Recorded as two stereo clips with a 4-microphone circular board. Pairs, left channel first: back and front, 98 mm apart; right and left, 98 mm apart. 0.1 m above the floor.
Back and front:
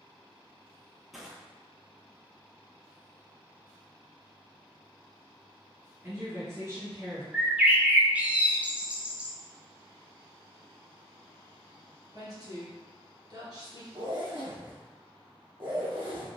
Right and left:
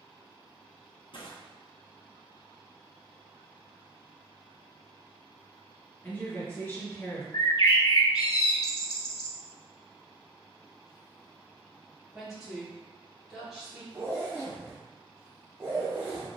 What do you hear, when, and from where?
1.1 s crushing: 90° right, 0.7 m
6.0 s a woman speaking: 40° right, 1.7 m
7.3 s a bird: 70° right, 0.5 m
12.1 s a woman speaking: 10° left, 1.7 m
13.9 s a zipper: 25° left, 1.4 m